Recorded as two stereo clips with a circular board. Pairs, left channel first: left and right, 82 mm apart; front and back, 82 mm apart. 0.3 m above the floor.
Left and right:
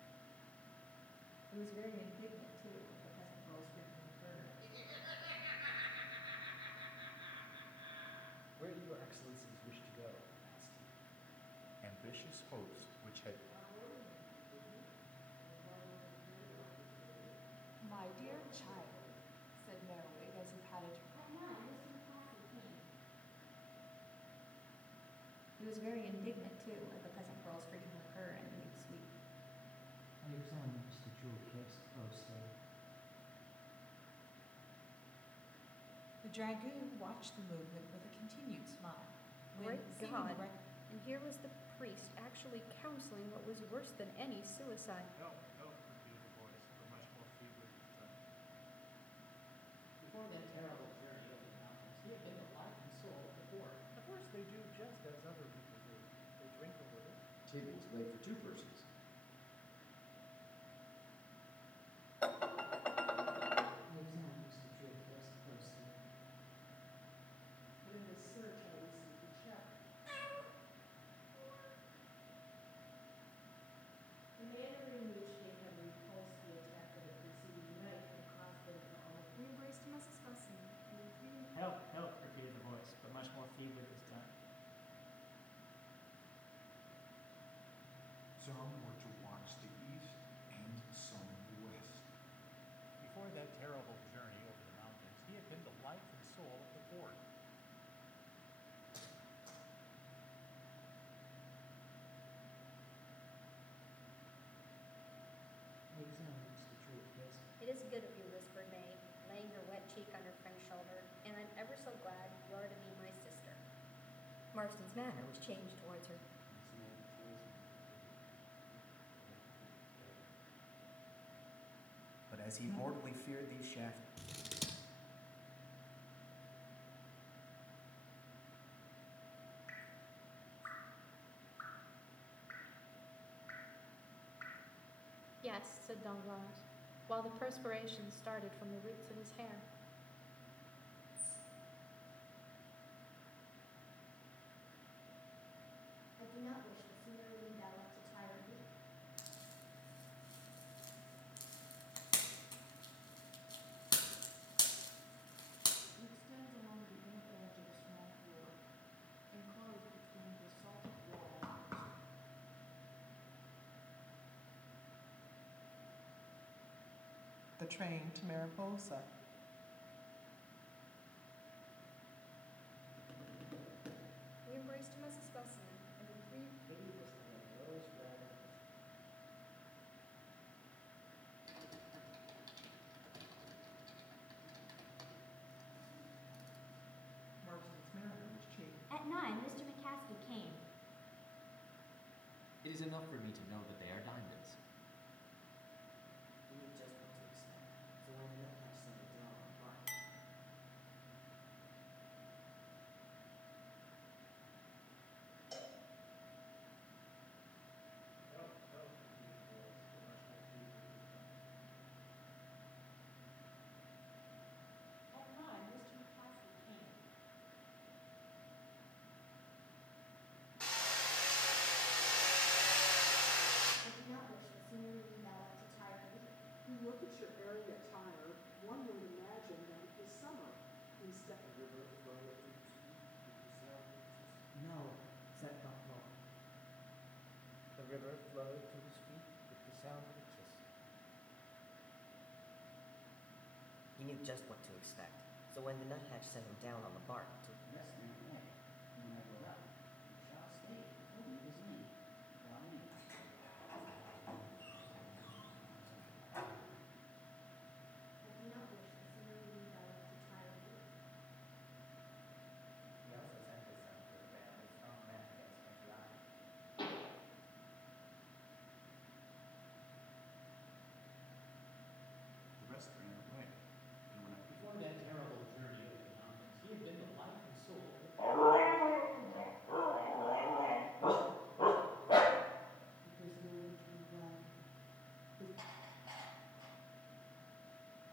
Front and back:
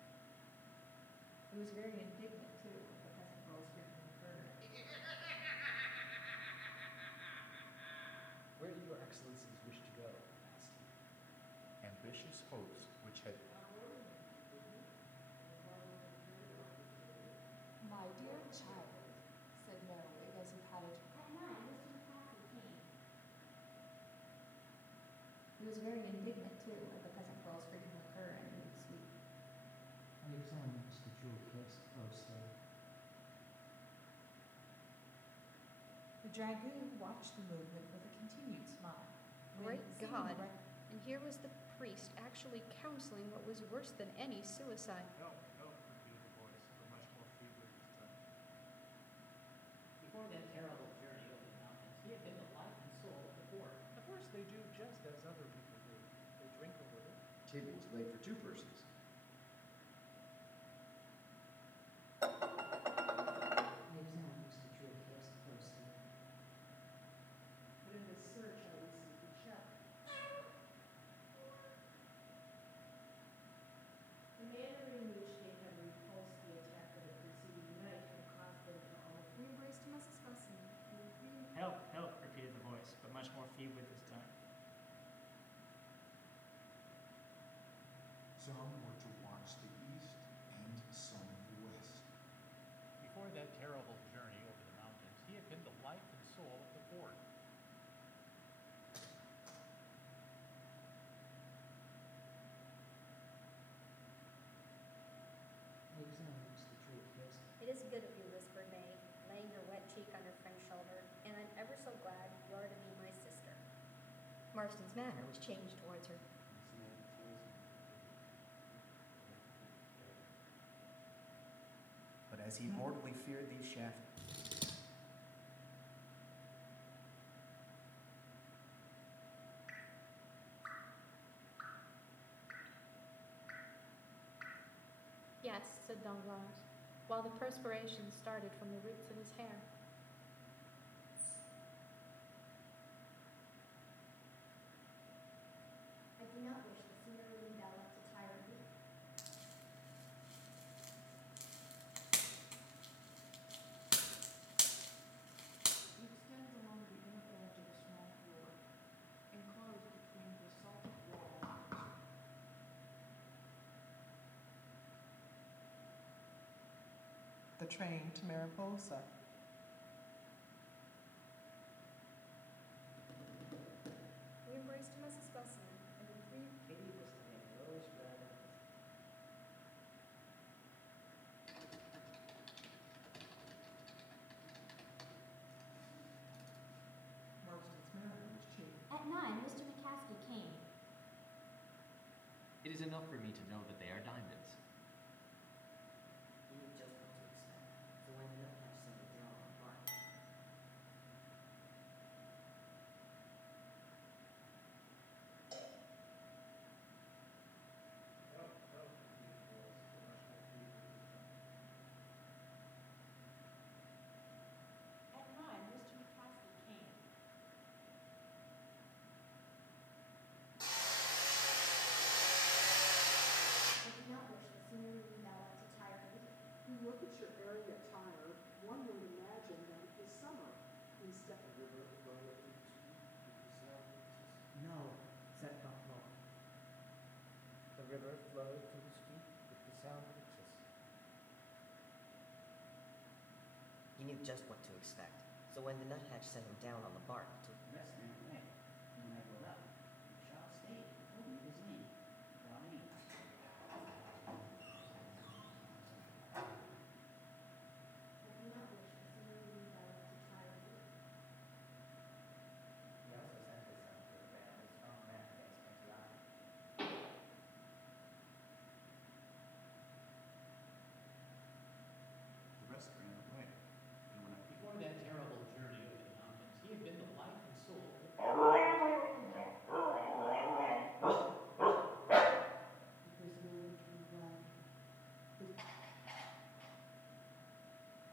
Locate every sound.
1.5 s a woman speaking: 90° left, 1.5 m; by 4.5 s 55° left, 4 m
4.6 s laughter: 80° right, 5.5 m
8.6 s a man speaking: 130° right, 1.5 m
11.8 s a man speaking: 45° left, 1.4 m
13.4 s a man speaking: 85° right, 6.5 m
17.8 s a woman speaking: 20° left, 1.7 m
21.1 s a woman speaking: 80° right, 6.5 m
25.6 s a woman speaking: 5° right, 2 m
30.2 s a woman speaking: 20° right, 2 m
36.2 s a woman speaking: 175° left, 1.4 m
39.6 s a woman speaking: 65° left, 0.9 m
45.1 s a man speaking: 45° right, 2 m
50.0 s a man speaking: 70° left, 6.5 m
54.0 s a woman speaking: 75° left, 1.0 m
57.5 s a man speaking: 80° left, 4 m
62.2 s dishes clattering: 155° left, 1.0 m
63.9 s a woman speaking: 95° right, 5 m
67.8 s a woman speaking: 115° left, 5 m
70.0 s a cat meowing: 5° left, 6 m
74.4 s a woman speaking: 125° left, 3.5 m
79.4 s a woman speaking: 140° right, 2.5 m
81.5 s a man speaking: 90° left, 2 m
88.4 s a man speaking: 20° left, 3.5 m
93.0 s a man speaking: 60° left, 1.1 m
98.9 s a squeak: 105° right, 5.5 m
105.9 s a woman speaking: 40° right, 4.5 m
107.6 s a woman speaking: 150° left, 1.4 m
114.5 s a woman speaking: 60° left, 1.6 m
116.4 s a man speaking: 55° left, 8.5 m
122.3 s a man speaking: 135° left, 1.6 m
124.2 s scissors: straight behind, 2 m
129.7 s dripping: 100° left, 1.7 m
135.4 s a woman speaking: 145° right, 1.1 m
141.2 s a bird: 105° right, 9.5 m
146.2 s a woman speaking: 60° left, 7 m
149.2 s a pop: 100° left, 2 m
156.0 s a woman speaking: 70° right, 2.5 m
160.8 s knocking: 140° right, 4 m
167.6 s a woman speaking: 45° right, 1.4 m
173.0 s tapping: 15° right, 3 m
174.5 s a woman speaking: 155° left, 1.6 m
176.6 s a man speaking: 95° right, 4 m
181.5 s typing on a keyboard: 80° right, 2 m
187.4 s a woman speaking: 165° left, 4 m
188.9 s a woman speaking: 165° left, 3 m
192.6 s a man speaking: 70° left, 1.9 m
196.5 s a man speaking: 115° right, 4.5 m
199.9 s a clink: 5° right, 1.7 m
205.5 s a cowbell: straight behind, 4 m
208.3 s a man speaking: 25° left, 8 m
215.1 s a woman speaking: 95° left, 9 m
220.6 s hammering: 15° left, 7.5 m
223.8 s a woman speaking: 50° left, 7.5 m
226.7 s a woman speaking: 50° left, 9.5 m
231.4 s a man speaking: 140° right, 7 m
234.5 s a man speaking: 115° left, 3.5 m
237.8 s a man speaking: 155° right, 1.1 m
244.0 s a man speaking: 50° left, 1.4 m
247.6 s a man speaking: 105° left, 5.5 m
252.9 s a sliding door: 135° left, 2 m
258.2 s a woman speaking: straight ahead, 4.5 m
263.1 s a man speaking: 140° right, 8.5 m
266.8 s a pop: 75° left, 9.5 m
272.6 s a man speaking: 135° right, 2.5 m
274.5 s a man speaking: 100° right, 8.5 m
278.2 s a dog barking: 70° left, 9.5 m
283.1 s a woman speaking: 115° right, 6.5 m
285.6 s dishes clattering: 75° right, 4.5 m